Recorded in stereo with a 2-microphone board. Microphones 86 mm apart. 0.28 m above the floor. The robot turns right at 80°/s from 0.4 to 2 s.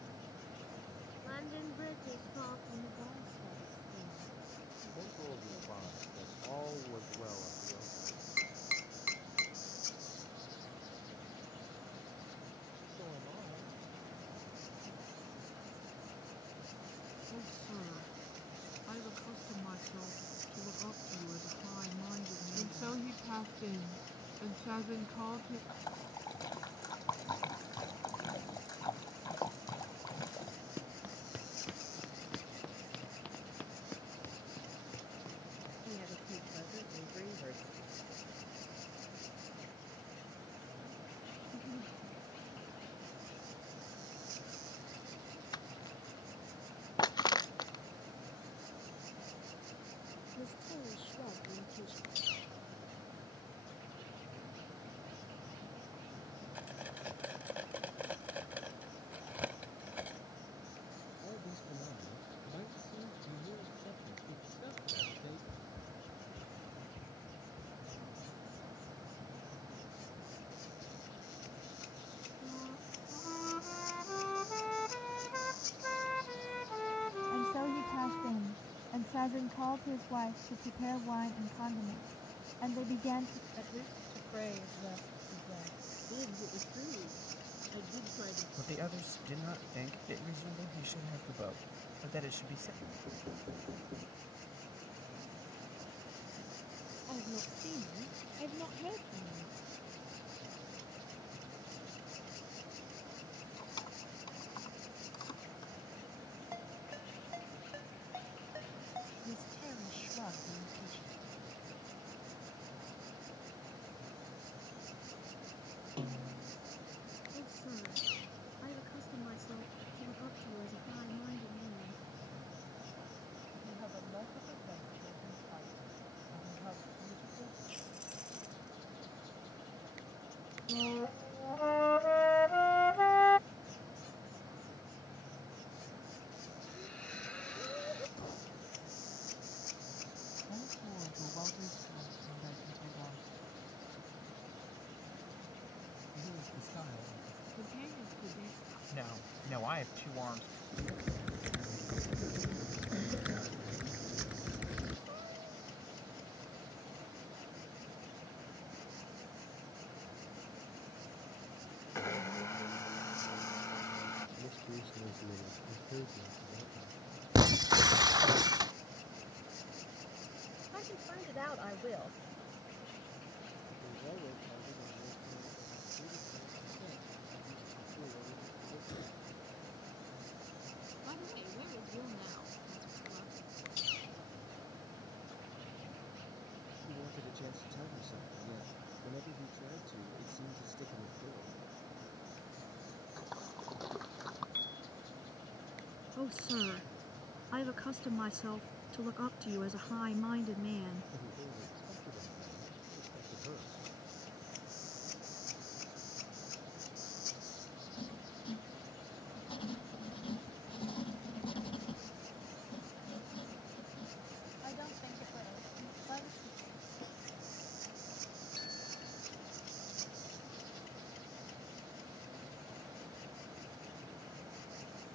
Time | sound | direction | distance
1.2 | singing | straight ahead | ?
2.7 | a woman speaking | 15° right (ahead or behind) | ?
5.0 | a man speaking | 35° left (ahead or behind) | ?
8.4 | tapping | 20° right (ahead or behind) | ?
12.8 | a man speaking | 50° right (ahead or behind) | ?
17.3 | a woman speaking | 15° left (ahead or behind) | ?
22.5 | a woman speaking | 15° right (ahead or behind) | ?
25.7 | a splash | 50° left (ahead or behind) | ?
30.8 | running footsteps | 30° right (ahead or behind) | ?
35.9 | a woman speaking | 5° left (ahead or behind) | ?
41.4 | a giggle | 25° left (ahead or behind) | ?
45.5 | crushing | 50° left (ahead or behind) | ?
50.4 | a woman speaking | 85° left | ?
56.5 | cutlery clinking | 20° right (ahead or behind) | ?
61.2 | a man speaking | 55° left (ahead or behind) | ?
65.5 | running footsteps | 35° right (ahead or behind) | ?
72.4 | a flute | 5° left (ahead or behind) | ?
77.3 | a woman speaking | 30° left (ahead or behind) | ?
83.6 | a woman speaking | 15° left (ahead or behind) | ?
86.0 | a woman speaking | 55° right (ahead or behind) | ?
88.6 | a man speaking | 30° right (ahead or behind) | ?
92.8 | knocking | 70° right (ahead or behind) | ?
97.1 | a woman speaking | 10° right (ahead or behind) | ?
103.3 | keys jangling | 60° left (ahead or behind) | ?
106.5 | a ringtone | 30° right (ahead or behind) | ?
109.2 | a woman speaking | 10° left (ahead or behind) | ?
116.0 | a snare drum | 70° right (ahead or behind) | ?
117.3 | a woman speaking | 35° left (ahead or behind) | ?
123.6 | a woman speaking | 25° right (ahead or behind) | ?
127.7 | keys jangling | 10° right (ahead or behind) | ?
130.7 | a flute | 20° left (ahead or behind) | ?
136.7 | a splash | 15° left (ahead or behind) | ?
138.2 | a gunshot | 60° left (ahead or behind) | ?
140.5 | a woman speaking | 45° left (ahead or behind) | ?
146.2 | a man speaking | 30° left (ahead or behind) | ?
147.5 | a woman speaking | 10° left (ahead or behind) | ?
148.9 | a woman speaking | 25° left (ahead or behind) | ?
150.7 | typing on a keyboard | 15° right (ahead or behind) | ?
155.1 | a cat meowing | 85° right | ?
161.9 | a blender | 35° left (ahead or behind) | ?
164.4 | a man speaking | 60° left (ahead or behind) | ?
167.3 | breaking glass | 50° right (ahead or behind) | ?
170.7 | a woman speaking | 5° right (ahead or behind) | ?
173.7 | a man speaking | 85° left | ?
178.9 | a gunshot | 55° left (ahead or behind) | ?
181.0 | a woman speaking | 70° right (ahead or behind) | ?
186.9 | a man speaking | 55° right (ahead or behind) | ?
193.2 | a splash | centre (ahead or behind) | ?
194.6 | a piano | 25° left (ahead or behind) | ?
196.2 | a woman speaking | 10° right (ahead or behind) | ?
201.1 | a man speaking | 65° right (ahead or behind) | ?
208.0 | writing | 85° left | ?
214.6 | a woman speaking | 40° left (ahead or behind) | ?
217.0 | a snare drum | 50° left (ahead or behind) | ?
218.6 | a bell | 65° left (ahead or behind) | ?